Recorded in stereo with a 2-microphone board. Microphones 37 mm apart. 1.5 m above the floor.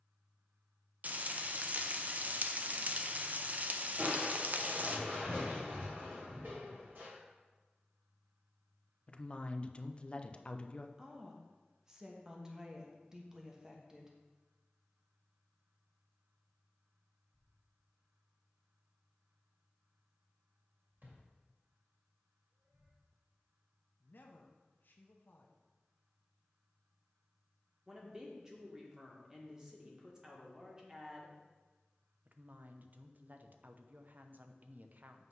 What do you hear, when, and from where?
1.0 s frying: 45° right (ahead or behind), 0.6 m
4.0 s crushing: 65° right (ahead or behind), 2.5 m
9.1 s a woman speaking: 30° left (ahead or behind), 0.5 m
11.0 s a woman speaking: 15° right (ahead or behind), 1.3 m
17.3 s a thud: 60° right (ahead or behind), 2 m
24.0 s a man speaking: 60° left (ahead or behind), 1.1 m
27.9 s a woman speaking: 15° right (ahead or behind), 1.6 m
32.2 s a woman speaking: 55° right (ahead or behind), 0.7 m